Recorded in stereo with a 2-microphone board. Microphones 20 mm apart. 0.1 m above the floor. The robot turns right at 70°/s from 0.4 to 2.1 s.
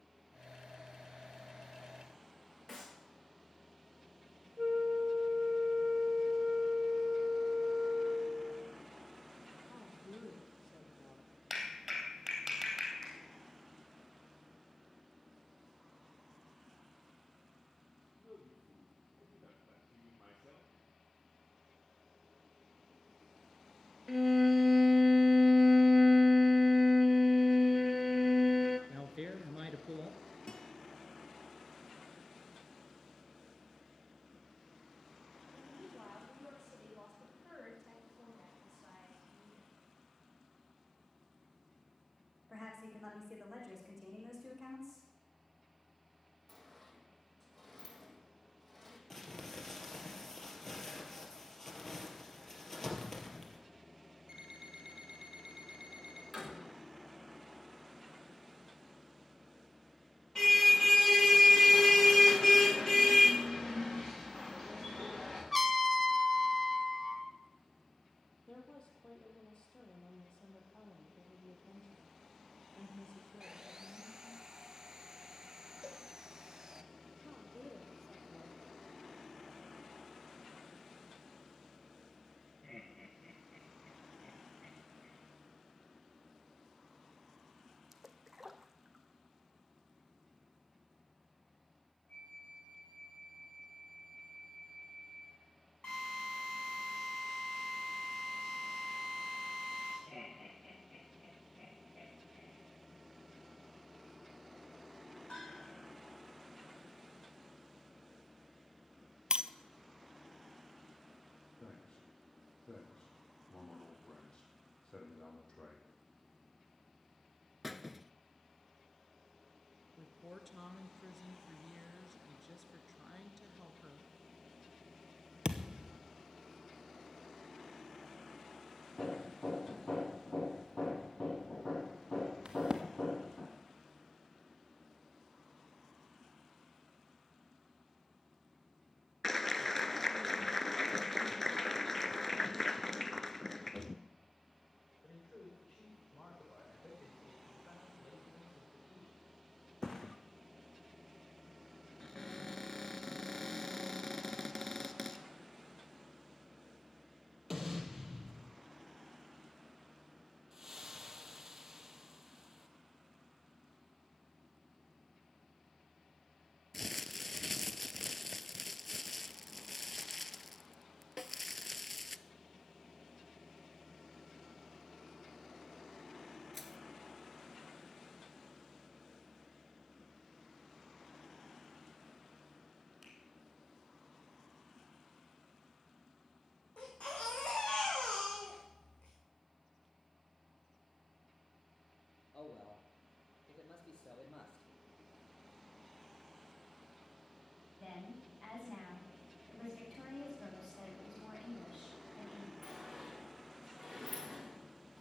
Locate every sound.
2.7 s a clap: 30° left (ahead or behind), 6 m
4.6 s a flute: 40° right (ahead or behind), 1.0 m
9.7 s a woman speaking: 20° left (ahead or behind), 3.5 m
11.5 s a clap: 10° right (ahead or behind), 3.5 m
13.0 s a finger snap: 25° left (ahead or behind), 5 m
18.2 s a man speaking: 5° left (ahead or behind), 4 m
24.1 s a violin: 10° right (ahead or behind), 0.9 m
28.9 s a man speaking: 25° right (ahead or behind), 1.2 m
30.5 s a guitar: 45° left (ahead or behind), 1.1 m
35.5 s a woman speaking: 15° left (ahead or behind), 9 m
42.5 s a woman speaking: centre (ahead or behind), 6 m
46.5 s a sliding door: 10° left (ahead or behind), 3 m
49.1 s crumpling: 20° left (ahead or behind), 3 m
54.3 s an alarm clock: 45° right (ahead or behind), 2 m
56.3 s a door slam: 10° right (ahead or behind), 7 m
60.4 s a car horn: 25° left (ahead or behind), 8 m
65.5 s a trumpet: 5° left (ahead or behind), 1.4 m
68.5 s a woman speaking: 55° left (ahead or behind), 3.5 m
73.4 s sawing: 30° right (ahead or behind), 0.9 m
75.8 s a cowbell: 35° right (ahead or behind), 2.5 m
77.2 s a woman speaking: 20° left (ahead or behind), 2.5 m
82.6 s laughter: 20° left (ahead or behind), 1.5 m
87.9 s a splash: 10° right (ahead or behind), 1.1 m
92.1 s a flute: 90° left, 6 m
95.8 s a drill: 55° left (ahead or behind), 6 m
100.1 s laughter: 20° left (ahead or behind), 9 m
105.3 s a bell: 75° left (ahead or behind), 7.5 m
109.3 s breaking glass: 55° right (ahead or behind), 0.6 m
111.6 s a man speaking: 50° left (ahead or behind), 4.5 m
117.6 s a squeak: 5° right (ahead or behind), 0.6 m
120.0 s a woman speaking: centre (ahead or behind), 1.5 m
125.5 s a thud: 50° right (ahead or behind), 1.0 m
129.0 s hammering: 50° left (ahead or behind), 3.5 m
132.4 s a crack: 50° right (ahead or behind), 1.4 m
139.2 s a clap: 15° left (ahead or behind), 0.9 m
145.0 s a man speaking: 45° left (ahead or behind), 7 m
149.8 s a thud: 30° left (ahead or behind), 1.5 m
152.0 s a cupboard door: 20° left (ahead or behind), 1.1 m
157.5 s an explosion: 10° right (ahead or behind), 2.5 m
160.5 s a splash: 25° right (ahead or behind), 1.0 m
166.7 s crumpling: 10° left (ahead or behind), 0.5 m
171.2 s a snare drum: 10° right (ahead or behind), 0.8 m
176.5 s crushing: 5° left (ahead or behind), 1.1 m
183.0 s a finger snap: centre (ahead or behind), 4 m
186.8 s a baby crying: 80° left, 4.5 m
192.3 s a man speaking: 55° left (ahead or behind), 2.5 m
197.8 s a woman speaking: 10° left (ahead or behind), 9.5 m
202.6 s a sliding door: 5° right (ahead or behind), 7.5 m